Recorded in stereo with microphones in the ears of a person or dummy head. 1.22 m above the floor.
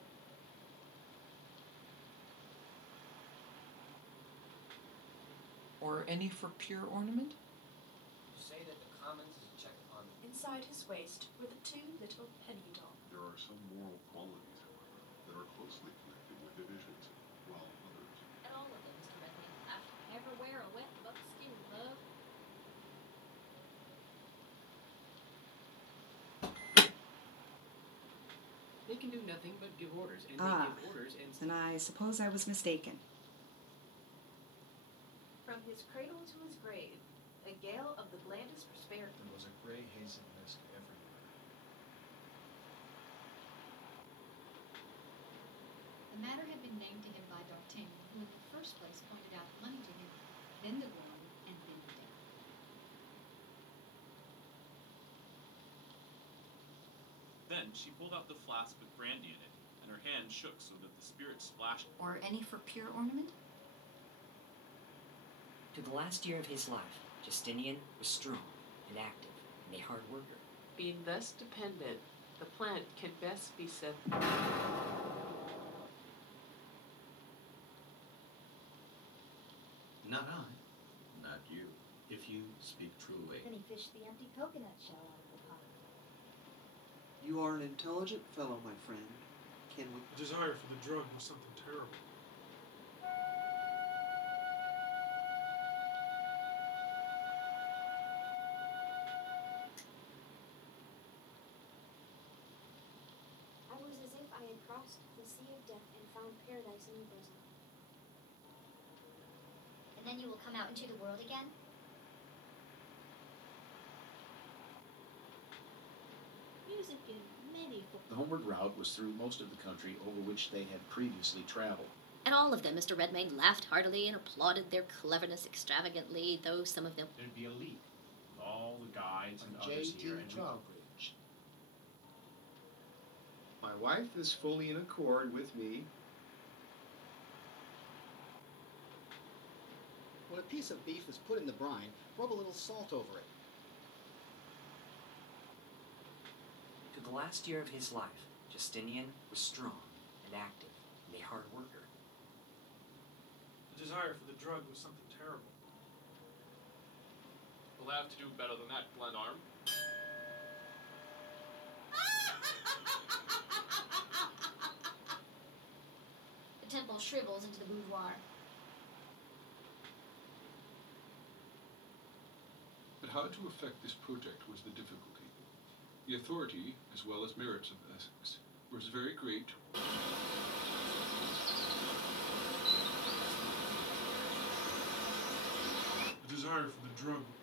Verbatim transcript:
Or any for pure ornament? You say that the Commons is a check upon them. Inside his waist were the two little penny dolls. There are some moral qualities, however, that are closely connected with divisions, while others... And all of them, Mister Bentley. I should never wear a wet buckskin glove. They can do nothing but give orders, and ah, they give orders, and... then I suppose I was mistaken. From his cradle to his grave, a gale of the blandest prosperity. There was a gray haze of mist everywhere. The matter had been named to him by D'Artagnan, who in the first place pointed out the money to him, then the woman, and then the death. Then she pulled out the flask with brandy in it, and her hand shook so that the spirit splashed. Or any for pure ornament? To the last year of his life, Justinian was strong and active and a hard worker. Being thus dependent, the plant can best be said. Not I. Not you. If you speak truly. Then he fished the empty coconut shell out of the pot. You are an intelligent fellow, my friend. Can we... The desire for the drug was something terrible. Crossed the sea of death and found paradise in the bosom. And then you will come out into the world again? Music in many... The homeward route was through most of the country over which they had previously traveled. And all of them, Mister Redmayne, laughed heartily and applauded their cleverness extravagantly, though some of them... There'd be a leak with all the guides and others here. And Drawbridge. My wife is fully in accord with me. When a piece of beef is put in the brine, rub a little salt over it. To the last year of his life, Justinian was strong and active and a hard worker. The desire for the drug was something terrible. We'll have to do better than that, Glenarm. The temple shrivels into the boudoir. But how to effect this project was the difficulty. The authority, as well as merits of Essex, was very great. The desire for the drug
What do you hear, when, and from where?
5.8 s a woman speaking: 45° right (ahead or behind), 0.7 m
8.3 s a man speaking: 10° right (ahead or behind), 3.5 m
10.2 s a woman speaking: 5° left (ahead or behind), 2.5 m
13.0 s a man speaking: 15° left (ahead or behind), 2.5 m
18.4 s a woman speaking: 15° right (ahead or behind), 3.5 m
20.1 s a woman speaking: 75° right (ahead or behind), 1.5 m
26.4 s an alarm: 40° left (ahead or behind), 1.2 m
28.9 s a man speaking: 50° right (ahead or behind), 1.3 m
30.4 s a woman speaking: 40° right (ahead or behind), 0.5 m
35.5 s a woman speaking: 15° left (ahead or behind), 2.0 m
39.2 s a man speaking: 50° right (ahead or behind), 1.9 m
46.1 s a woman speaking: 55° right (ahead or behind), 1.0 m
57.5 s a man speaking: 60° right (ahead or behind), 1.0 m
62.0 s a woman speaking: 65° right (ahead or behind), 0.9 m
65.7 s a man speaking: 35° right (ahead or behind), 1.0 m
70.8 s a woman speaking: centre (ahead or behind), 1.3 m
74.0 s an explosion: 10° left (ahead or behind), 2 m
80.0 s a man speaking: 85° right, 1.6 m
83.4 s a woman speaking: 25° left (ahead or behind), 2.5 m
87.2 s a woman speaking: 35° right (ahead or behind), 1.6 m
90.1 s a man speaking: 75° right (ahead or behind), 1.7 m
93.0 s a flute: 20° left (ahead or behind), 1.2 m
99.8 s a finger snap: 30° left (ahead or behind), 1.2 m
103.7 s a woman speaking: 10° right (ahead or behind), 3 m
110.0 s a woman speaking: centre (ahead or behind), 2.5 m
116.7 s a woman speaking: 45° right (ahead or behind), 0.5 m
118.1 s a man speaking: 20° right (ahead or behind), 1.8 m
122.2 s a woman speaking: 75° right (ahead or behind), 0.7 m
127.2 s a man speaking: 10° right (ahead or behind), 3.5 m
129.4 s a man speaking: 30° right (ahead or behind), 0.8 m
133.6 s a man speaking: 60° right (ahead or behind), 1.0 m
140.3 s a man speaking: 30° left (ahead or behind), 0.6 m
146.9 s a man speaking: 15° right (ahead or behind), 1.3 m
153.7 s a man speaking: 10° right (ahead or behind), 2 m
157.8 s a man speaking: centre (ahead or behind), 1.6 m
159.7 s a clink: 30° right (ahead or behind), 2.5 m
161.9 s laughter: 80° right, 1.3 m
166.6 s a woman speaking: 60° right (ahead or behind), 1.1 m
173.0 s a man speaking: 20° right (ahead or behind), 2 m
179.7 s a bird: 30° right (ahead or behind), 2 m
186.2 s a man speaking: 85° right, 1.8 m